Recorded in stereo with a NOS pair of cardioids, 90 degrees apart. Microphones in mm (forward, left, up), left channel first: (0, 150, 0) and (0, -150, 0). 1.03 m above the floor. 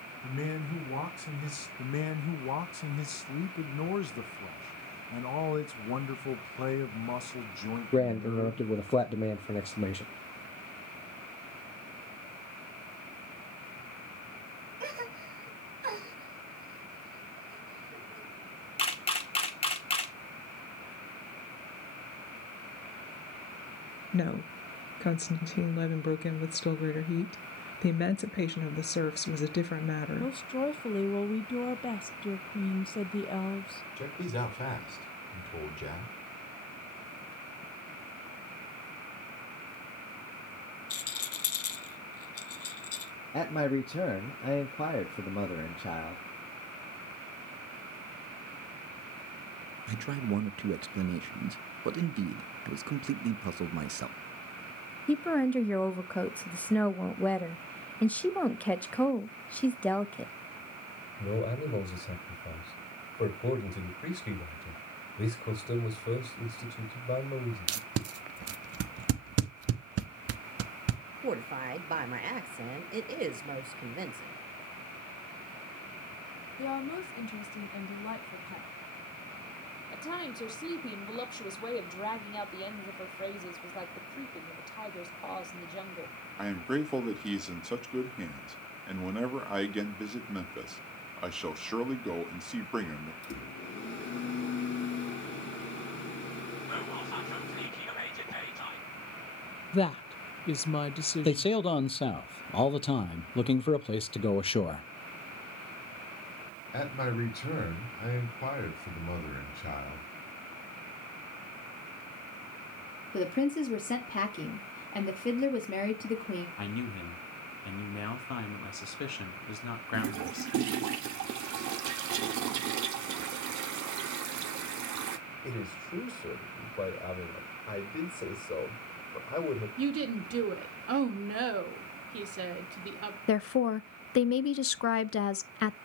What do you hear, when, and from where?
0.2 s a man speaking: 55° left, 3 m
1.8 s a man speaking: 65° left, 0.8 m
7.9 s a man speaking: 20° left, 0.8 m
14.8 s a gasp: 30° right, 2 m
18.8 s a camera shutter: 20° left, 1.7 m
24.1 s a woman speaking: 35° left, 1.1 m
30.2 s a woman speaking: 15° left, 0.6 m
34.0 s a man speaking: 25° left, 3 m
40.9 s a rattle: 50° left, 1.2 m
43.3 s a man speaking: 20° left, 1.3 m
49.9 s a man speaking: 50° right, 0.6 m
55.1 s a woman speaking: 5° left, 1.0 m
61.2 s a man speaking: 25° left, 3 m
67.7 s tape being pulled: 50° right, 0.8 m
71.2 s a woman speaking: 30° right, 1.2 m
76.6 s a woman speaking: 65° left, 1.5 m
79.9 s a woman speaking: 15° left, 2 m
86.4 s a man speaking: straight ahead, 1.6 m
93.2 s a microwave: 40° left, 2.5 m
96.7 s whispering: 10° left, 0.9 m
99.7 s a woman speaking: 20° left, 0.5 m
101.2 s a man speaking: 20° left, 0.6 m
106.7 s a man speaking: 30° left, 3.5 m
113.1 s a woman speaking: 25° left, 1.6 m
116.6 s a man speaking: 65° left, 1.6 m
119.9 s a toilet flushing: 65° right, 1.2 m
125.4 s a man speaking: 25° left, 3 m
129.8 s a woman speaking: 50° right, 2 m
133.3 s a woman speaking: 50° left, 0.6 m